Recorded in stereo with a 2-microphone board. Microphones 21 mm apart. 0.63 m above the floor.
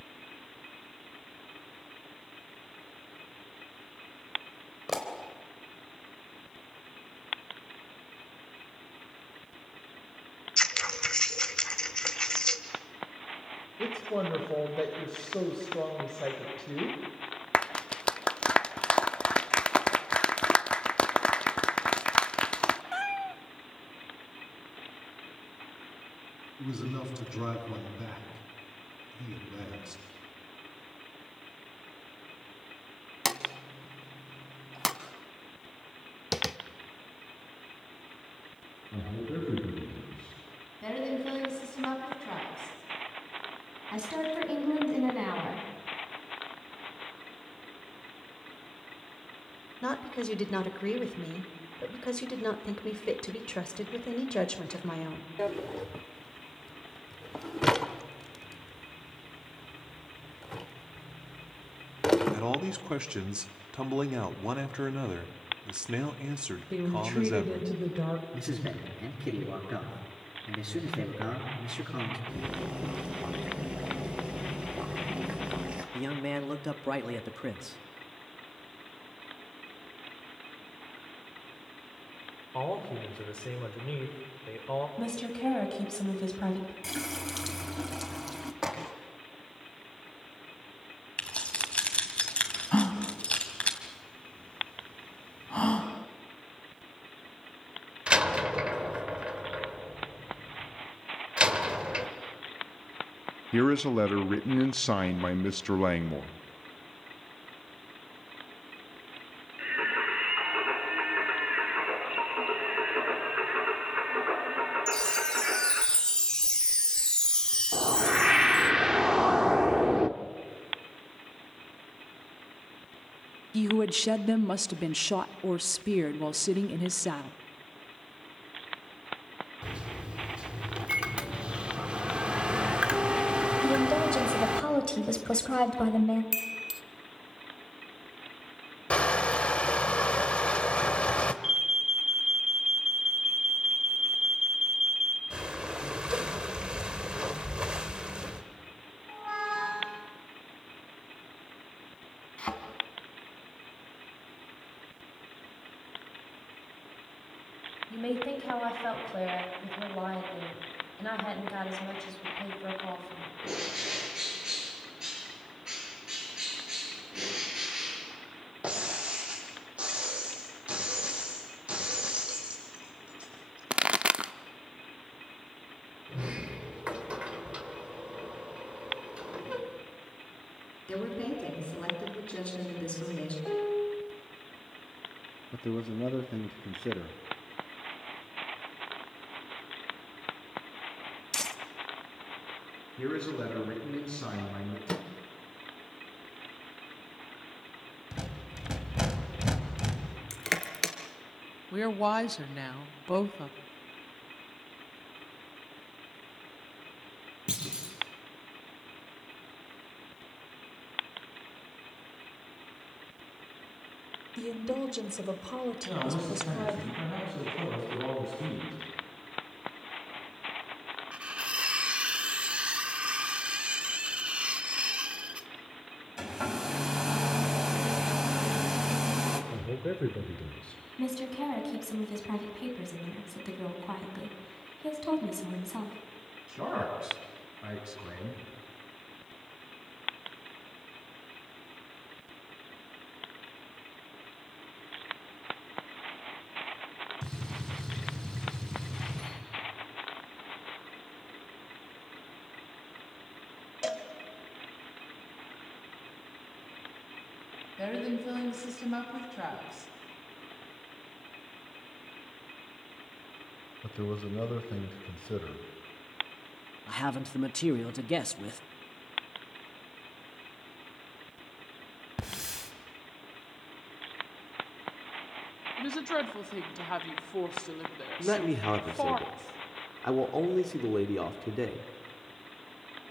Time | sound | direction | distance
4.9 | a pop | 20° right (ahead or behind) | 3.5 m
10.6 | scissors | 45° left (ahead or behind) | 1.6 m
13.8 | a woman speaking | 25° left (ahead or behind) | 3 m
17.5 | a clap | 60° left (ahead or behind) | 0.7 m
22.9 | a cat meowing | 25° right (ahead or behind) | 0.9 m
26.6 | a man speaking | 35° right (ahead or behind) | 8 m
33.2 | a drawer | 10° left (ahead or behind) | 1.6 m
36.3 | tapping | 5° right (ahead or behind) | 0.7 m
38.9 | a man speaking | 40° left (ahead or behind) | 8.5 m
40.8 | a woman speaking | 35° left (ahead or behind) | 7 m
43.9 | a woman speaking | 60° right (ahead or behind) | 6.5 m
49.8 | a woman speaking | 45° left (ahead or behind) | 2 m
55.4 | a drawer | 10° left (ahead or behind) | 1.0 m
62.3 | a man speaking | 50° right (ahead or behind) | 1.3 m
66.7 | a woman speaking | 50° right (ahead or behind) | 3.5 m
68.3 | a man speaking | 35° right (ahead or behind) | 8 m
72.3 | boiling | 65° right (ahead or behind) | 2.5 m
75.9 | a man speaking | 20° right (ahead or behind) | 1.2 m
82.5 | a man speaking | 65° left (ahead or behind) | 3 m
85.0 | a woman speaking | 25° left (ahead or behind) | 5 m
86.8 | a running tap | 10° right (ahead or behind) | 3 m
88.6 | a crack | 20° right (ahead or behind) | 5 m
91.2 | keys jangling | 75° left (ahead or behind) | 3 m
92.7 | a gasp | 70° left (ahead or behind) | 3 m
98.1 | a door slam | 60° right (ahead or behind) | 2 m
103.5 | a man speaking | 20° left (ahead or behind) | 0.6 m
109.6 | singing | 80° right | 5 m
114.9 | a chime | 40° left (ahead or behind) | 0.7 m
117.7 | a whoosh | 25° right (ahead or behind) | 1.2 m
123.5 | a woman speaking | 5° right (ahead or behind) | 0.8 m
129.6 | a microwave | 55° right (ahead or behind) | 1.4 m
133.6 | a woman speaking | 45° left (ahead or behind) | 3 m
136.3 | a chime | 15° right (ahead or behind) | 0.9 m
138.9 | crushing | 80° left | 1.1 m
141.4 | an alarm | 30° right (ahead or behind) | 1.4 m
145.3 | breathing | 55° right (ahead or behind) | 1.9 m
149.1 | a squeak | 70° right (ahead or behind) | 7.5 m
152.4 | a thud | 80° left | 2.5 m
157.9 | a woman speaking | 25° left (ahead or behind) | 5 m
163.4 | a bird | 35° right (ahead or behind) | 10 m
168.6 | breaking glass | 80° right | 6.5 m
173.7 | a pop | 65° right (ahead or behind) | 0.6 m
176.1 | a sliding door | 65° right (ahead or behind) | 2.5 m
180.9 | a woman speaking | 70° left (ahead or behind) | 8 m
183.4 | a piano | 20° left (ahead or behind) | 3 m
185.5 | a man speaking | 40° left (ahead or behind) | 1.0 m
191.3 | crumpling | 25° left (ahead or behind) | 1.1 m
193.0 | a man speaking | 40° left (ahead or behind) | 8 m
194.9 | a microwave | 55° left (ahead or behind) | 1.6 m
198.1 | a rattle | 35° right (ahead or behind) | 2.5 m
200.3 | crushing | 15° left (ahead or behind) | 2.5 m
201.7 | a woman speaking | 5° left (ahead or behind) | 0.7 m
207.5 | a clunk | 50° right (ahead or behind) | 4.5 m
214.4 | a woman speaking | 25° right (ahead or behind) | 2.5 m
215.8 | a man speaking | 10° right (ahead or behind) | 6.5 m
221.1 | cutlery clinking | 70° right (ahead or behind) | 0.9 m
226.2 | a hair dryer | 25° right (ahead or behind) | 3.5 m
229.5 | a man speaking | 65° left (ahead or behind) | 1.7 m
231.0 | a woman speaking | 5° right (ahead or behind) | 4.5 m
236.5 | a man speaking | 50° right (ahead or behind) | 5.5 m
247.2 | a gunshot | 25° left (ahead or behind) | 7.5 m
253.8 | a cowbell | 20° right (ahead or behind) | 3.5 m
257.8 | a woman speaking | 10° right (ahead or behind) | 4 m
263.8 | a man speaking | 75° left (ahead or behind) | 2.5 m
266.9 | a man speaking | 35° left (ahead or behind) | 0.7 m
272.2 | a hiss | 20° right (ahead or behind) | 3 m
275.8 | a woman speaking | 40° left (ahead or behind) | 1.4 m
278.2 | a man speaking | 10° left (ahead or behind) | 1.3 m